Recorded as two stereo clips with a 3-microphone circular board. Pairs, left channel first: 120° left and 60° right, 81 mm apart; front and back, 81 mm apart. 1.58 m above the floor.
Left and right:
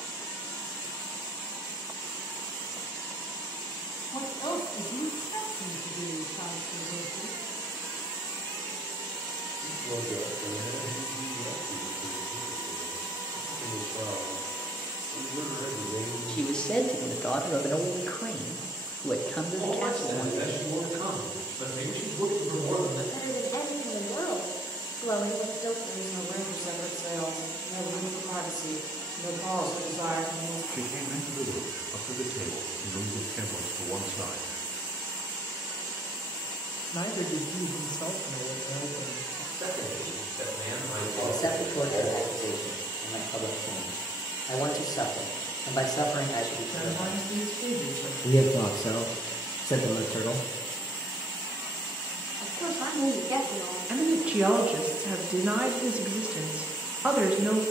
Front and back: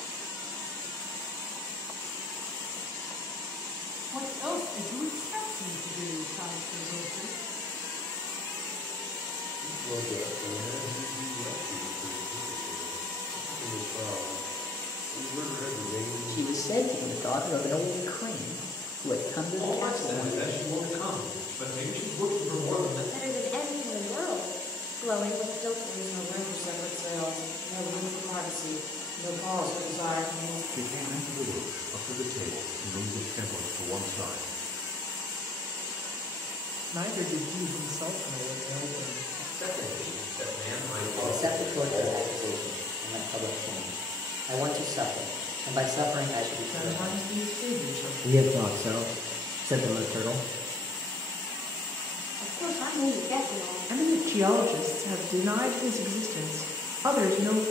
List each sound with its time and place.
4.1 s a woman speaking: 95° left, 1.4 m
9.6 s a man speaking: 75° right, 2.5 m
16.3 s a man speaking: 40° left, 0.9 m
19.6 s a man speaking: 55° right, 3 m
23.1 s a woman speaking: 80° left, 1.1 m
25.8 s a woman speaking: 20° right, 2.5 m
30.7 s a man speaking: 135° right, 1.1 m
36.9 s a woman speaking: 145° left, 0.8 m
39.5 s a man speaking: 30° right, 3.5 m
41.2 s a man speaking: 155° left, 1.0 m
46.7 s a woman speaking: 90° right, 2.5 m
48.2 s a man speaking: 140° left, 0.6 m
52.4 s a woman speaking: 50° right, 3 m
53.9 s a woman speaking: 130° right, 0.9 m